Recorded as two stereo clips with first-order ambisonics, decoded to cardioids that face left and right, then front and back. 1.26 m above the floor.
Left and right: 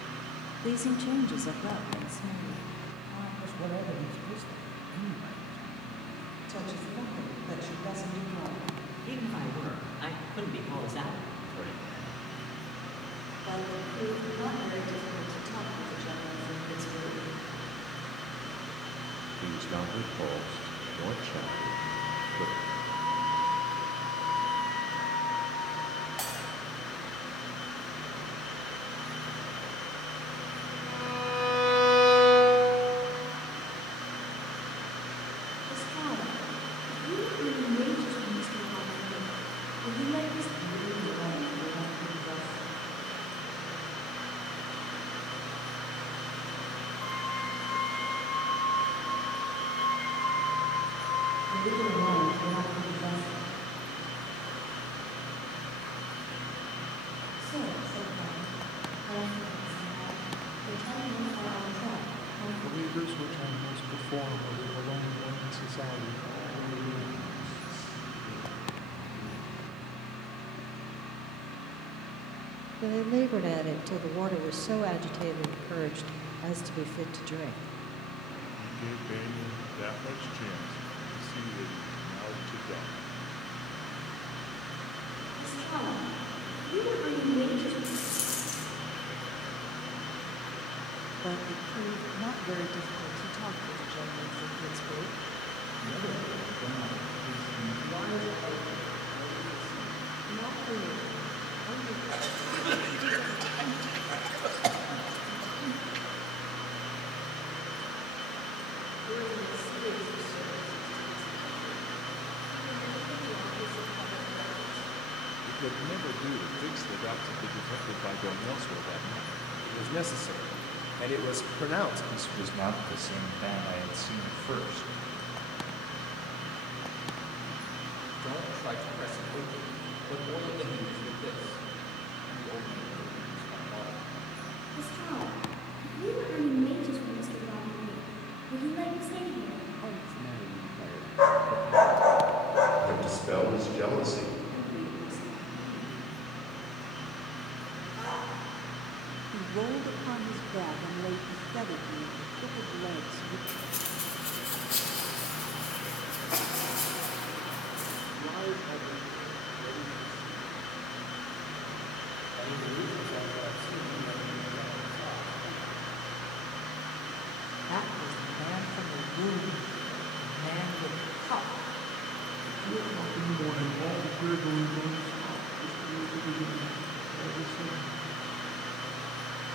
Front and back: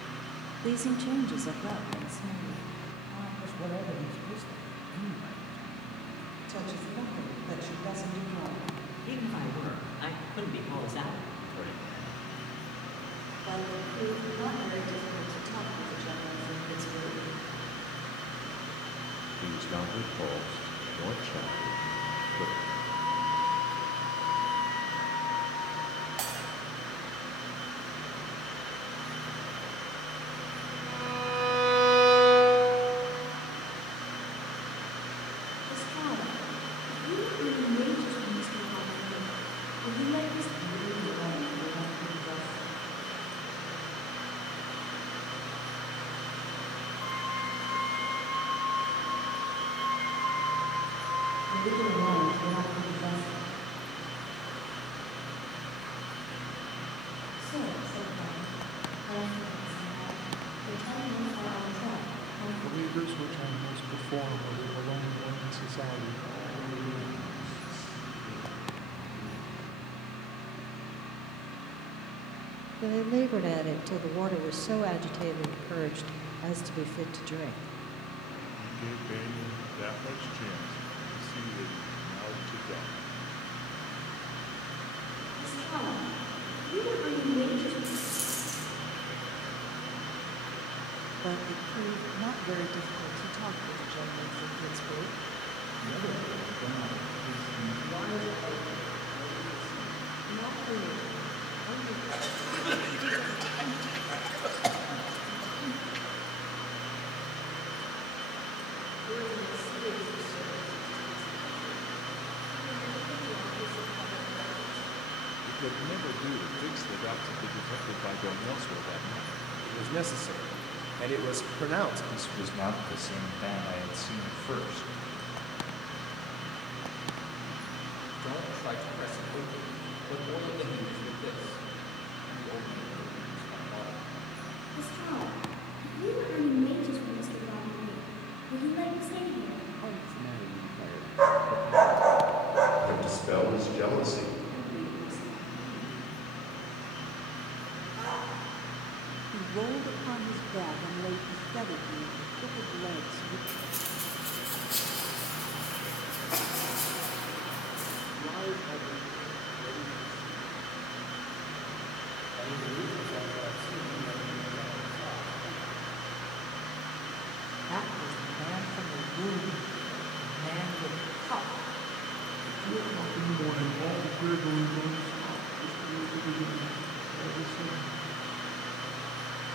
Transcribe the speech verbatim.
These changes abrupt and slowly. Just whatever he's twisting. Anyway. Touches nothing that she doesn't ignore. Even if I were, I couldn't be called out for it. But it proved not very difficult to talk with the general from Pittsburgh. He was not repulsed, nor chatted, but believers which I must perform over the alone one in society. They labored at it till the water was so agitated and purged as to be fit to drink. He gave Banyan that much chance to see that he was now to die. Estrada, you were bringing dangers. But it proved not very difficult to talk with the gentleman from Pittsburgh. The other way around is the wise outlook. Not clear. During the series of services, it would never do to fix the doubts that were detected by going elsewhere that night. It was necessary. And it was pronounced this was not the same band I had seen at first. Don't try to press it open, but oil the hinges with this. And the old man opens my bottle. Estrada, if we were earning wages from Mister Rodney, would you let him stay here? Oh, it's not an empire. To dispel his jealousy. Rolled upon his back and lay pathetically with crooked legs. That was the man from the womb, the man with the cup. If you're nothing more than all the weird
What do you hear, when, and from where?
0.6 s a woman speaking: 155° left, 0.6 m; by 3.3 s 70° left, 1.9 m
3.4 s a man speaking: 100° right, 1.0 m
6.4 s a woman speaking: 170° left, 3.5 m
9.1 s a man speaking: 10° left, 1.7 m
13.4 s a woman speaking: 155° left, 4 m
19.4 s a man speaking: 50° right, 0.5 m
21.5 s a flute: 25° left, 0.5 m
26.2 s breaking glass: 170° left, 2.5 m
30.9 s a violin: 135° left, 5 m
35.7 s a woman speaking: 5° left, 1.8 m
40.6 s a woman speaking: 35° left, 4.5 m
47.0 s a flute: 45° left, 2.5 m
51.5 s a woman speaking: 155° right, 2 m
57.4 s a woman speaking: 15° right, 1.9 m
62.6 s a man speaking: 155° left, 1.0 m
66.2 s a man speaking: 80° left, 3.5 m
72.8 s a woman speaking: 135° right, 0.6 m
78.6 s a man speaking: 50° left, 0.5 m
85.4 s a woman speaking: 90° left, 3.5 m
87.8 s a rattle: 85° left, 1.4 m
91.2 s a woman speaking: 160° left, 0.8 m
95.8 s a man speaking: straight behind, 1.4 m
97.8 s a man speaking: 50° left, 2.5 m
100.3 s a woman speaking: 20° left, 1.0 m
102.1 s a cough: 105° right, 0.6 m
109.1 s a woman speaking: 90° left, 2 m
115.5 s a man speaking: 35° left, 0.6 m
119.6 s a man speaking: 140° left, 0.7 m
122.1 s a man speaking: 55° right, 1.0 m
128.2 s a man speaking: 20° left, 1.4 m
134.8 s a woman speaking: 10° right, 3 m
139.8 s a man speaking: 160° right, 0.6 m
141.2 s a dog barking: 120° left, 1.9 m
142.8 s a man speaking: 10° left, 5 m
144.5 s a woman speaking: 125° left, 3 m
147.9 s a shout: 170° left, 5.5 m
149.3 s a woman speaking: 120° right, 0.7 m
153.5 s footsteps: 115° left, 1.7 m; by 158.0 s 60° left, 5.5 m
158.1 s a man speaking: 90° right, 0.8 m
162.4 s a man speaking: 90° left, 2.5 m
167.7 s a woman speaking: 85° left, 1.0 m
172.4 s a man speaking: 145° right, 1.8 m